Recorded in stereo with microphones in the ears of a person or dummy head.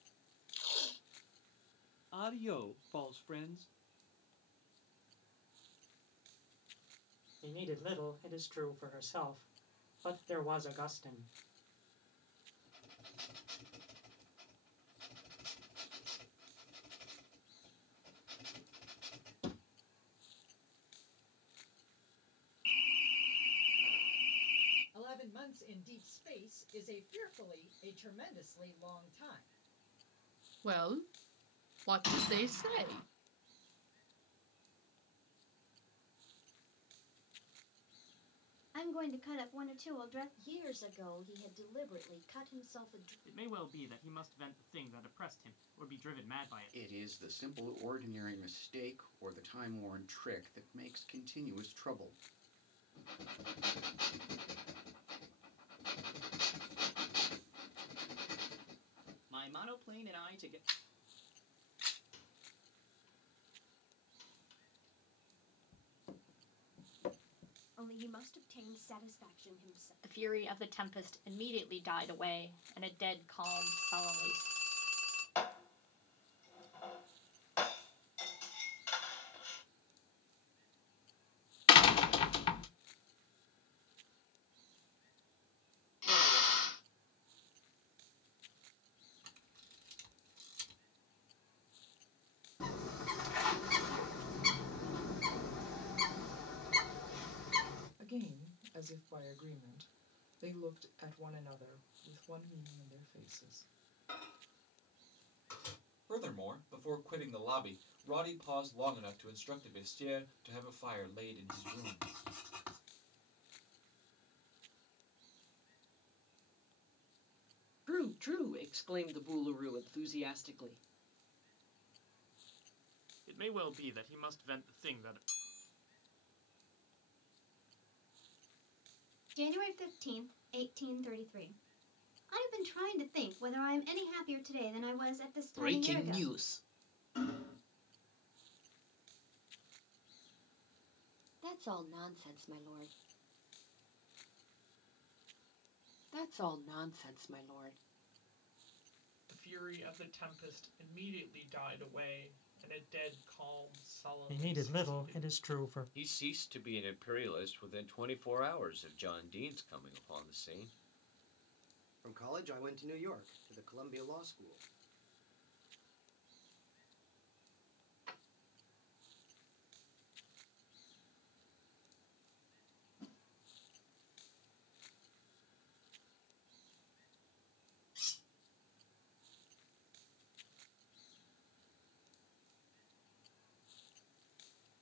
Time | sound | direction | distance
0.5 | tape being pulled | 10° left (ahead or behind) | 0.6 m
2.1 | a man speaking | 45° left (ahead or behind) | 0.5 m
7.4 | a man speaking | 20° right (ahead or behind) | 2.5 m
12.6 | breathing | 5° right (ahead or behind) | 3 m
19.4 | a thud | 30° right (ahead or behind) | 2.5 m
22.6 | an alarm | 10° left (ahead or behind) | 1.0 m
24.9 | a woman speaking | 45° left (ahead or behind) | 2.5 m
30.6 | a woman speaking | 55° right (ahead or behind) | 0.5 m
32.0 | a gunshot | 35° left (ahead or behind) | 2 m
38.7 | a woman speaking | 5° left (ahead or behind) | 3 m
40.4 | a woman speaking | 25° left (ahead or behind) | 2 m
43.2 | a man speaking | 75° left (ahead or behind) | 0.9 m
46.7 | a man speaking | 40° right (ahead or behind) | 1.0 m
52.9 | breathing | 30° left (ahead or behind) | 2.0 m
59.3 | a man speaking | 40° right (ahead or behind) | 1.0 m
60.7 | a camera shutter | 10° right (ahead or behind) | 3 m
62.1 | a microwave | 40° left (ahead or behind) | 0.9 m
67.8 | a woman speaking | 10° left (ahead or behind) | 1.4 m
70.0 | a woman speaking | 15° left (ahead or behind) | 1.4 m
73.4 | a phone ringing | 60° right (ahead or behind) | 1.2 m
75.3 | dishes clattering | 15° left (ahead or behind) | 0.7 m
81.7 | a door slam | 35° left (ahead or behind) | 0.7 m
86.0 | a drill | 40° left (ahead or behind) | 1.9 m
89.2 | a camera shutter | 55° right (ahead or behind) | 1.3 m
92.6 | a bird | 5° left (ahead or behind) | 2 m
98.0 | a woman speaking | 35° right (ahead or behind) | 1.7 m
104.1 | a microwave | 15° left (ahead or behind) | 2.5 m
106.1 | a man speaking | 25° right (ahead or behind) | 2.5 m
111.5 | writing | 5° right (ahead or behind) | 3 m
117.9 | a woman speaking | centre (ahead or behind) | 1.3 m
123.3 | a man speaking | 80° right | 0.5 m
125.3 | a chime | 35° left (ahead or behind) | 1.9 m
129.4 | a woman speaking | 65° right (ahead or behind) | 1.3 m
135.6 | a man speaking | 5° right (ahead or behind) | 1.0 m
137.2 | hammering | 40° left (ahead or behind) | 2.5 m
141.4 | a woman speaking | 25° right (ahead or behind) | 0.9 m
146.1 | a woman speaking | 25° left (ahead or behind) | 1.0 m
149.3 | a woman speaking | 50° right (ahead or behind) | 2 m
154.3 | a man speaking | 20° left (ahead or behind) | 0.7 m
155.9 | a man speaking | 50° left (ahead or behind) | 1.0 m
162.0 | a man speaking | 50° right (ahead or behind) | 0.9 m
168.1 | a drawer | 55° right (ahead or behind) | 1.7 m
173.0 | a whoosh | 15° left (ahead or behind) | 1.0 m
177.9 | cutlery clinking | 30° left (ahead or behind) | 1.6 m